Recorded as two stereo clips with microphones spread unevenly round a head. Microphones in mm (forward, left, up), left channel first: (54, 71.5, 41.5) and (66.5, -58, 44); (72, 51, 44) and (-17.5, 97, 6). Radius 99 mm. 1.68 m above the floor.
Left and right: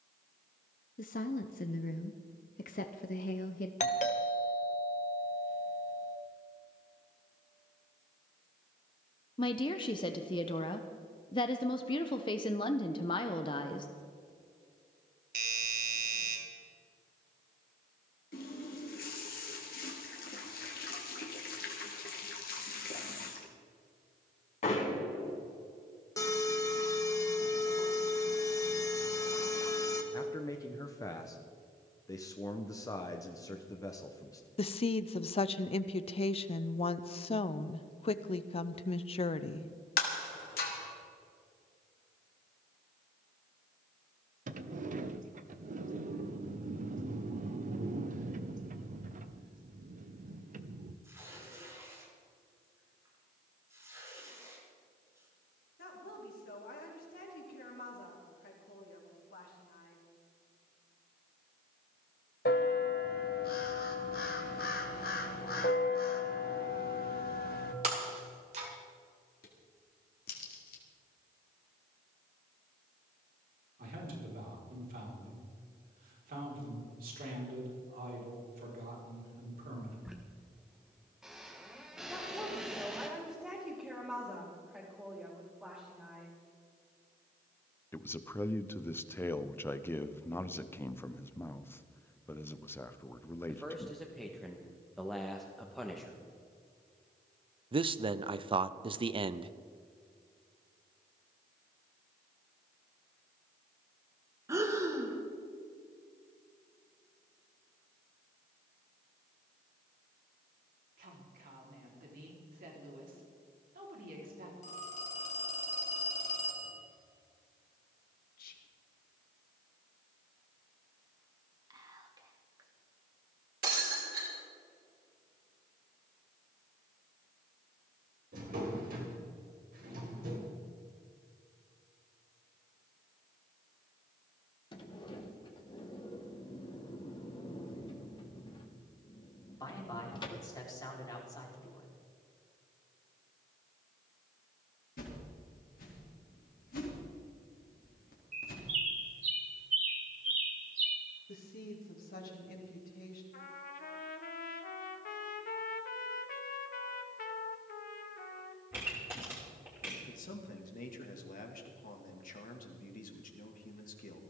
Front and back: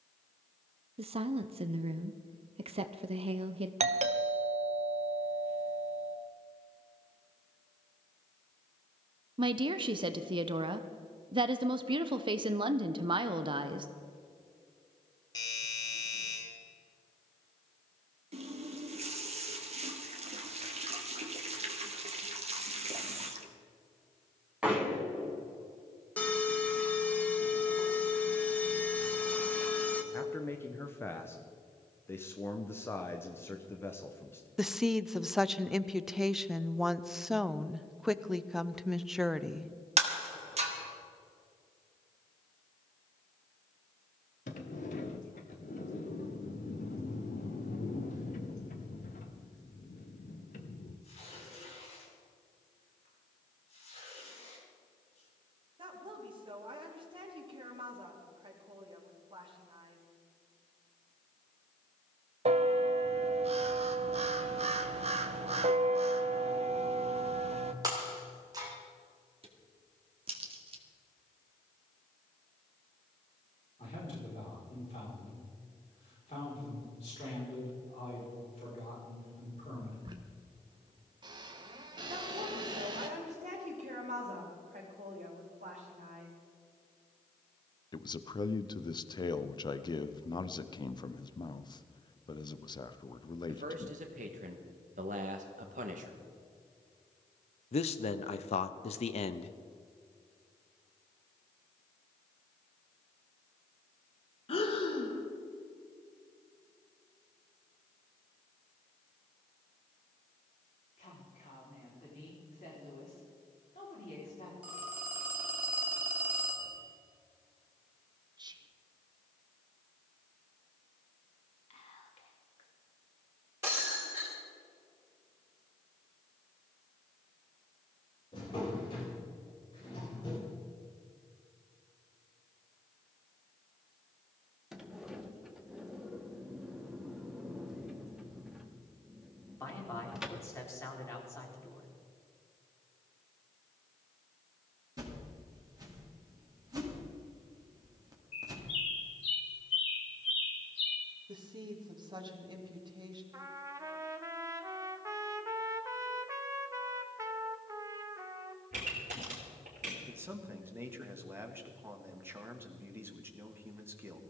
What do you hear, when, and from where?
1.0 s a woman speaking: 120° left, 0.6 m
3.8 s a doorbell: 145° left, 1.1 m
9.4 s a woman speaking: 120° left, 0.6 m
15.3 s a doorbell: 100° right, 2 m
18.3 s a running tap: 130° left, 1.5 m
24.6 s hammering: 65° left, 4.5 m
26.2 s an alarm: 30° left, 1.4 m
30.1 s a man speaking: 30° left, 1.0 m
34.6 s a woman speaking: 55° left, 0.6 m
40.0 s breaking glass: 130° left, 2.5 m
44.5 s a sliding door: 60° right, 0.8 m
51.0 s tearing paper: 15° right, 7 m
55.8 s a woman speaking: 115° left, 3 m
62.5 s a bell: 125° left, 1.0 m
67.8 s breaking glass: 125° right, 1.8 m
69.4 s a crack: 120° left, 2 m
73.8 s a man speaking: 85° right, 4.5 m
80.0 s a squeak: 160° right, 0.8 m
82.1 s a woman speaking: 170° right, 3 m
87.9 s a man speaking: 20° left, 0.8 m
93.5 s a man speaking: 175° right, 1.3 m
97.7 s a man speaking: 35° right, 0.6 m
104.5 s breathing: 20° right, 1.7 m
111.0 s a woman speaking: 80° right, 4 m
114.6 s a phone ringing: 70° left, 2.5 m
118.4 s whispering: 100° left, 1.4 m
121.7 s whispering: 25° right, 2.5 m
123.6 s breaking glass: 125° right, 4 m
128.3 s a drawer: 80° right, 3.5 m
134.7 s a sliding door: 50° left, 1.5 m
139.6 s a man speaking: 35° left, 4 m
145.0 s a whoosh: 95° left, 3 m
148.3 s a bird: 60° right, 3.5 m
151.3 s a woman speaking: 110° left, 2.5 m
153.3 s a trumpet: 90° left, 1.2 m
158.7 s a pop: 165° right, 2.5 m
160.1 s a man speaking: 80° left, 2 m